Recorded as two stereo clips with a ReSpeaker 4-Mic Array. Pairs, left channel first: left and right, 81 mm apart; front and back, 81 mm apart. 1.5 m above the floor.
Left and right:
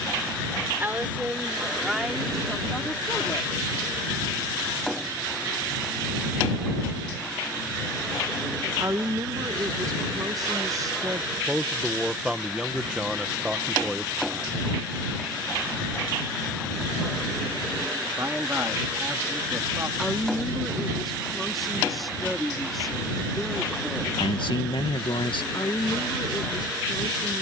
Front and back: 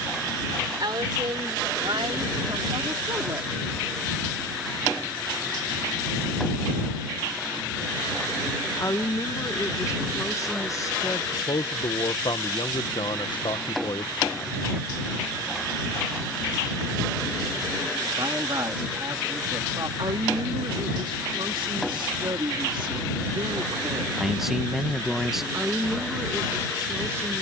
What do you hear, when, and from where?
0.8 s a woman speaking: 155° right; by 3.5 s 145° left
8.8 s a woman speaking: 45° right
11.3 s a man speaking: 10° right
18.2 s a man speaking: 150° right
20.0 s a woman speaking: straight behind
24.2 s a man speaking: 95° left
25.5 s a woman speaking: 120° left